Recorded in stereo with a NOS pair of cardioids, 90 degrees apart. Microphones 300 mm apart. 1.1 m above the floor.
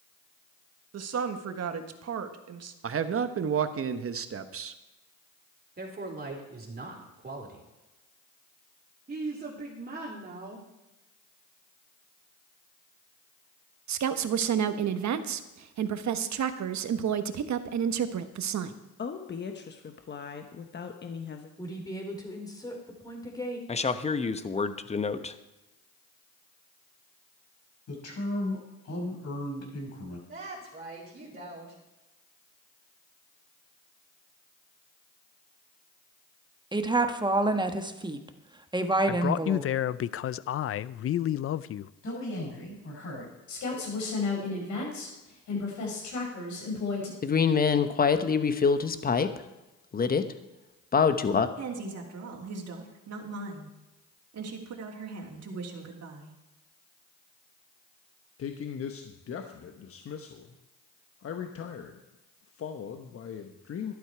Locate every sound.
0.9 s a woman speaking: 55° right, 1.4 m
2.8 s a man speaking: 45° right, 1.2 m
5.8 s a man speaking: 30° right, 4.5 m
9.1 s a woman speaking: 30° right, 3 m
13.9 s a woman speaking: 65° right, 1.2 m
19.0 s a woman speaking: 35° left, 1.2 m
21.6 s a woman speaking: 10° left, 4 m
23.7 s a man speaking: 20° left, 1.0 m
27.9 s a man speaking: 55° left, 6 m
30.3 s a woman speaking: 30° right, 4.5 m
36.7 s a woman speaking: 15° right, 1.4 m
39.1 s a man speaking: 50° left, 0.6 m
42.0 s a man speaking: 45° left, 7.5 m
43.5 s a woman speaking: 70° left, 6 m
47.2 s a woman speaking: 30° left, 1.2 m
51.6 s a woman speaking: 55° right, 2.5 m
58.4 s a man speaking: 50° left, 1.2 m